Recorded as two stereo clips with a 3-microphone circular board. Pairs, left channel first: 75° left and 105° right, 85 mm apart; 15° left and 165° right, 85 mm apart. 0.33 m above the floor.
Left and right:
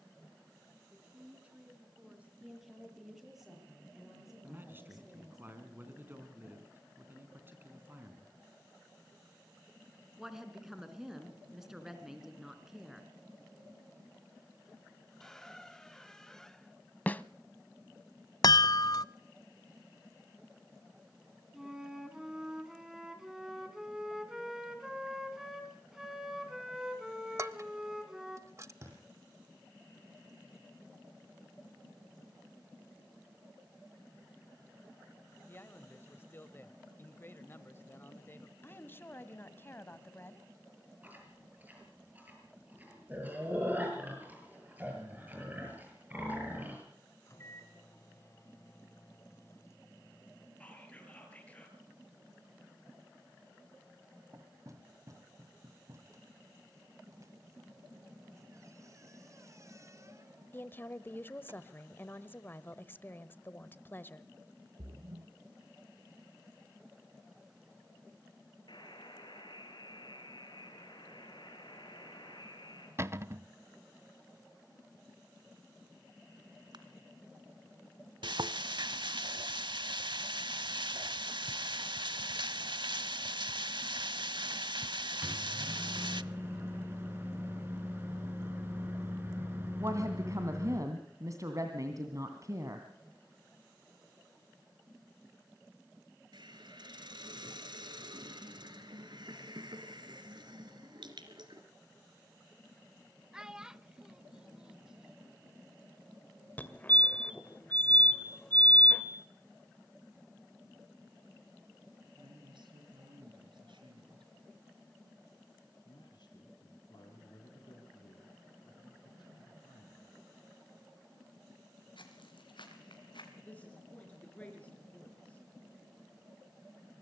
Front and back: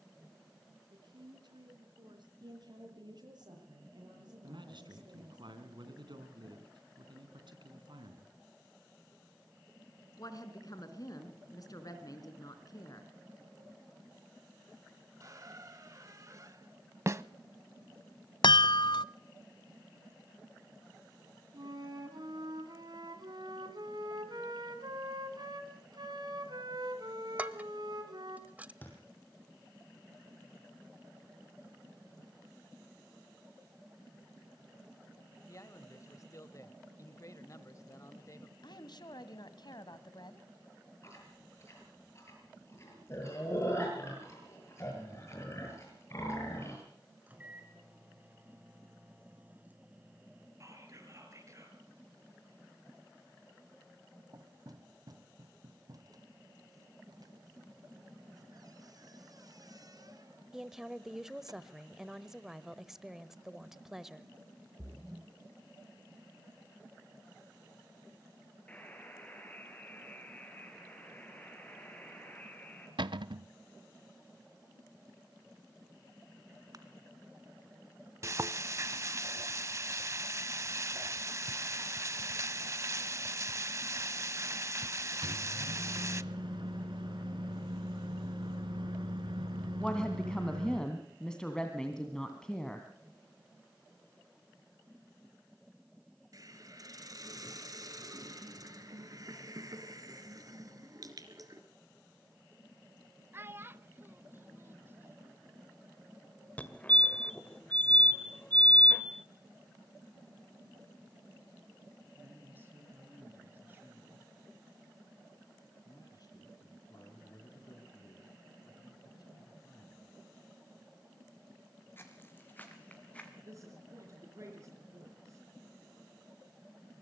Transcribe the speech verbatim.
He encountered the usual suffering and asked the magistrate inquired whether the dog lived with any particular fireman. What had become of him, Mister Redmayne did not care. The islanders were still there, in greater numbers than on the day before. I am sure I do not care about the bread. He encountered the usual suffering and on his arrival experienced the wonted pleasure. What had become of him, Mister Redmayne did not care. This is a point of the greatest importance.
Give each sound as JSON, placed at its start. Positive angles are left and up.
{"t": 0.9, "sound": "a woman speaking", "azimuth_deg": 180, "distance_m": 3.5}
{"t": 2.4, "sound": "a woman speaking", "azimuth_deg": 170, "distance_m": 9.0}
{"t": 4.4, "sound": "a man speaking", "azimuth_deg": -165, "distance_m": 4.0}
{"t": 10.2, "sound": "a woman speaking", "azimuth_deg": -20, "distance_m": 3.5}
{"t": 15.2, "sound": "a squeak", "azimuth_deg": 155, "distance_m": 0.9}
{"t": 17.1, "sound": "a snare drum", "azimuth_deg": 145, "distance_m": 0.7}
{"t": 18.4, "sound": "a chime", "azimuth_deg": 35, "distance_m": 0.6}
{"t": 21.5, "sound": "a flute", "azimuth_deg": 170, "distance_m": 2.5}
{"t": 27.4, "sound": "dishes clattering", "azimuth_deg": -105, "distance_m": 1.0}
{"t": 28.8, "sound": "a thud", "azimuth_deg": -50, "distance_m": 5.0}
{"t": 35.5, "sound": "a man speaking", "azimuth_deg": 30, "distance_m": 1.3}
{"t": 38.6, "sound": "a woman speaking", "azimuth_deg": 15, "distance_m": 1.8}
{"t": 41.0, "sound": "chewing", "azimuth_deg": -40, "distance_m": 8.0}
{"t": 47.3, "sound": "a microwave", "azimuth_deg": 125, "distance_m": 3.0}
{"t": 50.6, "sound": "whispering", "azimuth_deg": 145, "distance_m": 7.0}
{"t": 54.3, "sound": "knocking", "azimuth_deg": -145, "distance_m": 1.7}
{"t": 60.5, "sound": "a woman speaking", "azimuth_deg": 115, "distance_m": 1.0}
{"t": 64.8, "sound": "a splash", "azimuth_deg": -80, "distance_m": 1.6}
{"t": 68.7, "sound": "a buzzer", "azimuth_deg": 85, "distance_m": 5.0}
{"t": 73.0, "sound": "a cupboard door", "azimuth_deg": -160, "distance_m": 0.6}
{"t": 76.7, "sound": "crushing", "azimuth_deg": -125, "distance_m": 2.0}
{"t": 78.2, "sound": "frying", "azimuth_deg": -115, "distance_m": 0.6}
{"t": 85.2, "sound": "a microwave", "azimuth_deg": -165, "distance_m": 3.5}
{"t": 89.8, "sound": "a woman speaking", "azimuth_deg": -65, "distance_m": 2.0}
{"t": 96.3, "sound": "a hiss", "azimuth_deg": -125, "distance_m": 2.5}
{"t": 103.3, "sound": "a child speaking", "azimuth_deg": -175, "distance_m": 0.7}
{"t": 106.6, "sound": "a fire alarm", "azimuth_deg": 50, "distance_m": 1.9}
{"t": 112.2, "sound": "a woman speaking", "azimuth_deg": -100, "distance_m": 6.0}
{"t": 115.8, "sound": "a man speaking", "azimuth_deg": 55, "distance_m": 4.5}
{"t": 122.0, "sound": "footsteps", "azimuth_deg": 80, "distance_m": 5.0}
{"t": 123.4, "sound": "a woman speaking", "azimuth_deg": 145, "distance_m": 4.0}